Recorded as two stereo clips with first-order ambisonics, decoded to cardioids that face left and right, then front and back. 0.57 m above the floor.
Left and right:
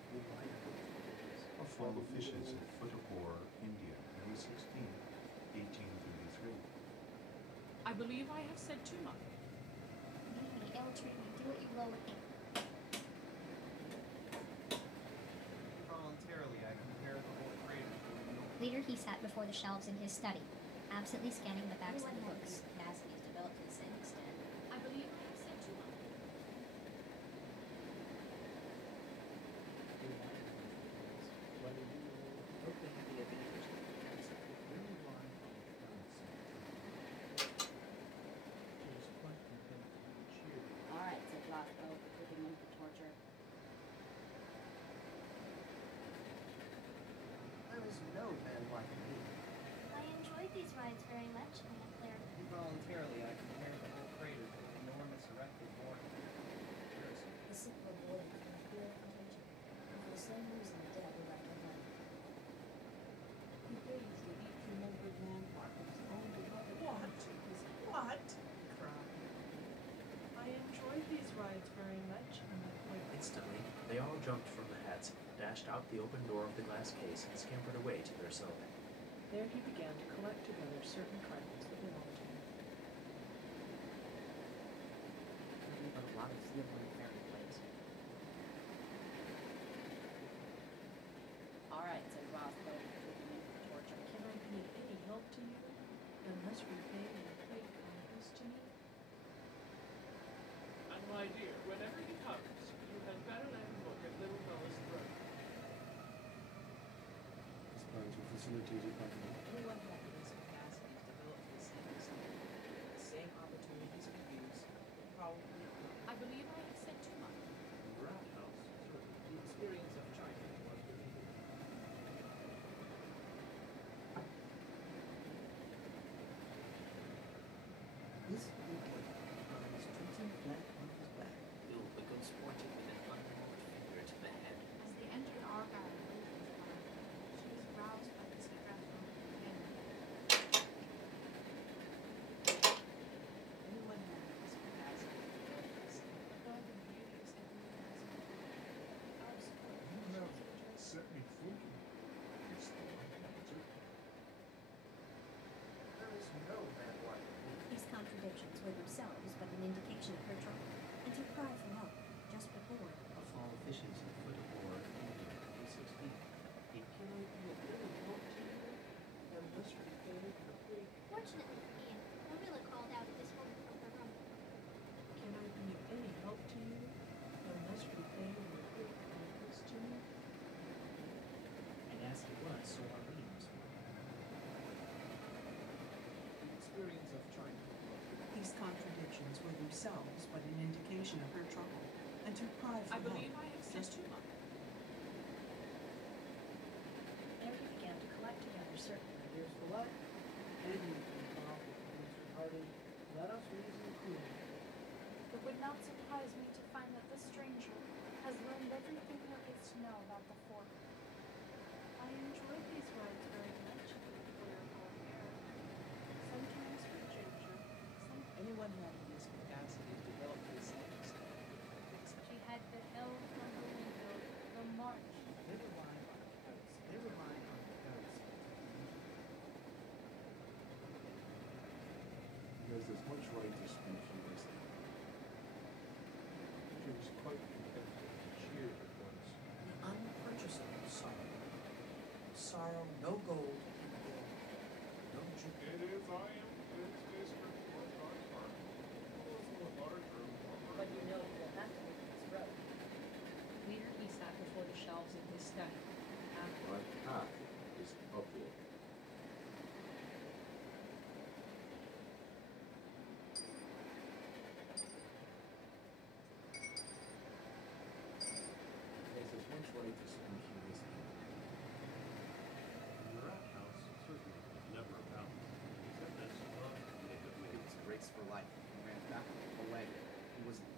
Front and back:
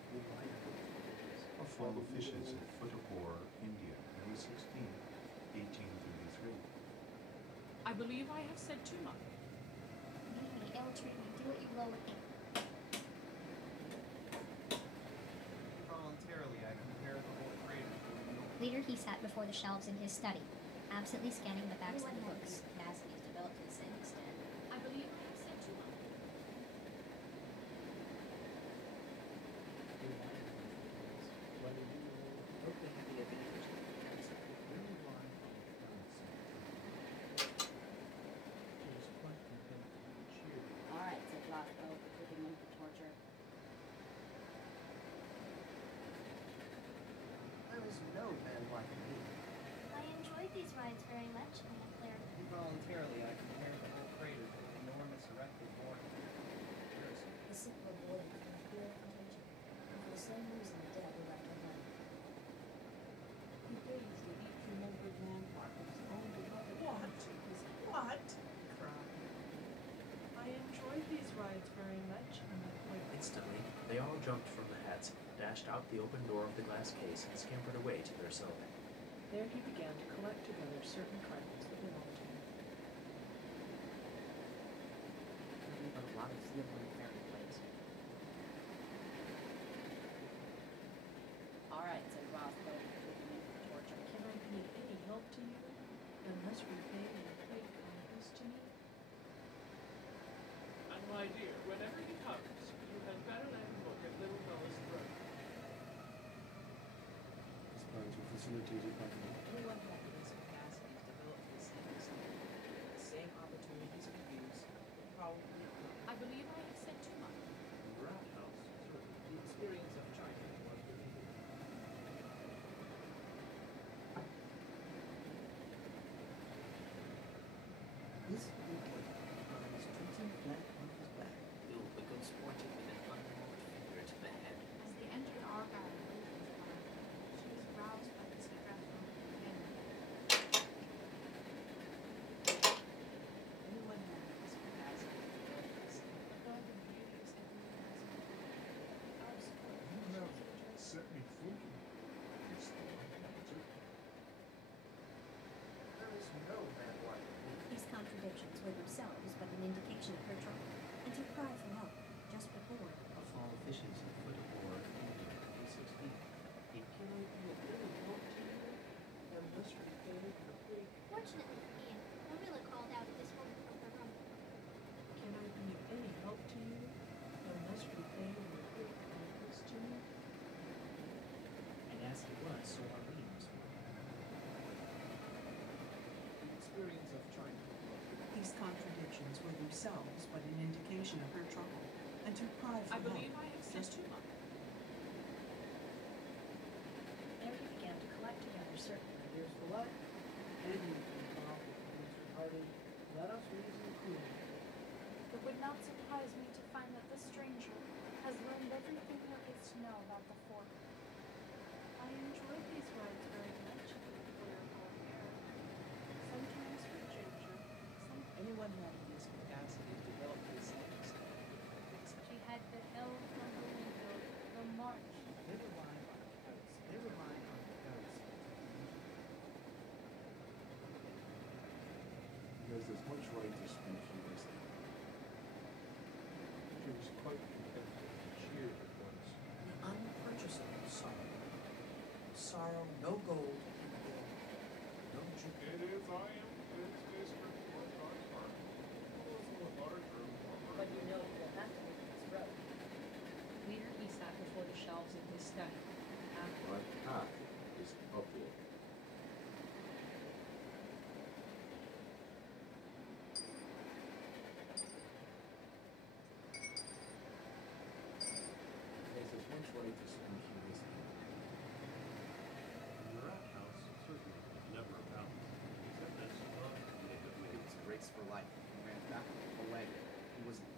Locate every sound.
0.1 s a man speaking: 5° left, 3 m
1.6 s a man speaking: 80° left, 1.3 m
7.8 s a woman speaking: 30° right, 0.6 m
10.3 s a woman speaking: 45° left, 1.1 m
12.1 s hammering: straight ahead, 1.7 m
15.7 s a man speaking: 130° right, 1.1 m
18.6 s a woman speaking: 5° left, 0.6 m
21.9 s a woman speaking: 80° left, 1.2 m
24.7 s a woman speaking: 5° right, 3 m
30.0 s a man speaking: 5° left, 3.5 m
32.5 s a man speaking: 5° left, 2.5 m
34.7 s a man speaking: 25° right, 1.6 m
37.4 s a door slam: 25° left, 1.8 m
38.8 s a man speaking: 45° left, 2.5 m
40.9 s a woman speaking: 85° right, 1.0 m
47.7 s a man speaking: straight behind, 1.0 m
49.9 s a woman speaking: 5° left, 3.5 m
52.4 s a man speaking: 35° left, 3.5 m
57.5 s a woman speaking: 45° left, 2.5 m
63.7 s a woman speaking: 35° left, 3 m
66.7 s a woman speaking: 25° right, 2 m
70.3 s a woman speaking: 100° right, 1.1 m
73.1 s a man speaking: 5° left, 1.2 m
79.3 s a woman speaking: 110° right, 0.7 m
85.7 s a man speaking: 135° right, 0.7 m
91.7 s a woman speaking: 120° right, 0.6 m
94.1 s a woman speaking: 30° left, 1.3 m
100.9 s a woman speaking: 25° right, 2.0 m
107.7 s a man speaking: 100° right, 0.6 m
109.4 s a woman speaking: 20° left, 1.9 m
116.1 s a woman speaking: 15° left, 0.6 m
117.8 s a man speaking: 70° left, 1.4 m
119.3 s a man speaking: 45° right, 1.7 m
124.2 s knocking: 85° right, 1.8 m
128.3 s a man speaking: 165° right, 0.9 m
131.7 s a man speaking: 70° right, 1.4 m
134.8 s a woman speaking: 40° right, 1.9 m
140.3 s a door slam: 65° right, 1.6 m
143.6 s a woman speaking: 65° left, 1.1 m
146.3 s a woman speaking: 30° left, 2.5 m
149.8 s a man speaking: 30° right, 1.1 m
156.0 s a man speaking: 20° left, 3 m
157.7 s a woman speaking: 75° left, 0.8 m
163.2 s a man speaking: 40° right, 1.5 m
166.9 s a woman speaking: 25° left, 2 m
171.1 s a woman speaking: 140° left, 1.2 m
175.2 s a woman speaking: 30° left, 3 m
181.9 s a man speaking: 5° right, 1.7 m
186.4 s a man speaking: 100° left, 1.4 m
188.3 s a woman speaking: 140° right, 0.9 m
192.9 s a woman speaking: 5° right, 1.5 m
197.4 s a woman speaking: 35° right, 2.0 m
199.1 s a man speaking: 45° left, 1.7 m
205.3 s a woman speaking: 5° right, 1.1 m
212.0 s a woman speaking: 110° left, 0.9 m
218.4 s a woman speaking: 115° left, 0.7 m
222.2 s a woman speaking: 135° right, 1.1 m
225.4 s a man speaking: 35° left, 1.7 m
226.8 s a man speaking: 85° right, 1.9 m
232.5 s a man speaking: 110° right, 0.8 m
236.8 s a man speaking: 10° left, 3 m
239.6 s a woman speaking: 25° right, 1.9 m
245.6 s a man speaking: 30° left, 3.5 m
250.7 s a woman speaking: 25° right, 2 m
253.7 s a woman speaking: 80° left, 0.7 m
256.6 s a man speaking: 45° left, 2 m
263.4 s a dropped coin: 25° left, 1.4 m
269.0 s a man speaking: 5° right, 2.5 m
272.9 s a man speaking: 160° left, 1.1 m
277.5 s a man speaking: 110° right, 0.7 m